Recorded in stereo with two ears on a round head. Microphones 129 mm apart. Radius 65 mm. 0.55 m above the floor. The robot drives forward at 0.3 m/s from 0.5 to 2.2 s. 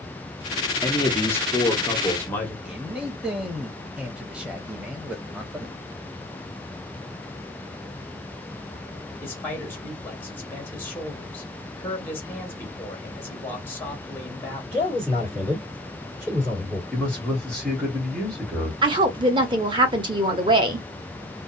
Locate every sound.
0.8 s a man speaking: 20° left (ahead or behind), 0.7 m; by 2.5 s 15° left (ahead or behind), 1.0 m
2.6 s a man speaking: 5° right (ahead or behind), 0.6 m
9.2 s a man speaking: 15° left (ahead or behind), 1.2 m
14.7 s a man speaking: 35° right (ahead or behind), 1.8 m
16.9 s a man speaking: 5° left (ahead or behind), 1.4 m
18.8 s a woman speaking: 30° right (ahead or behind), 0.8 m